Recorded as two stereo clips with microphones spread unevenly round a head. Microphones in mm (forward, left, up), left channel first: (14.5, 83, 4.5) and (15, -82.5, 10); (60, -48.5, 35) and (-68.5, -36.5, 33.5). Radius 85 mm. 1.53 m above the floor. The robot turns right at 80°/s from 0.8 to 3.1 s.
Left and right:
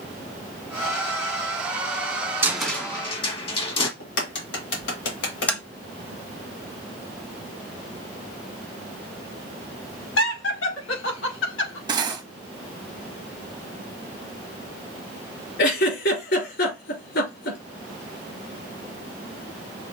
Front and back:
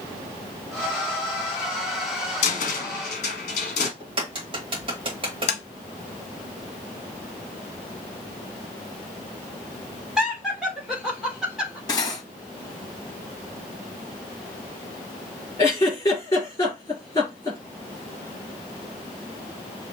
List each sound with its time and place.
2.4 s a cupboard door: 20° right, 1.2 m; by 3.9 s 35° left, 1.2 m
4.0 s a crack: 115° left, 1.7 m
5.5 s tapping: 10° left, 0.8 m
10.2 s laughter: 90° left, 2 m
11.9 s cutlery clinking: 45° right, 1.0 m
15.6 s a giggle: 65° left, 3.5 m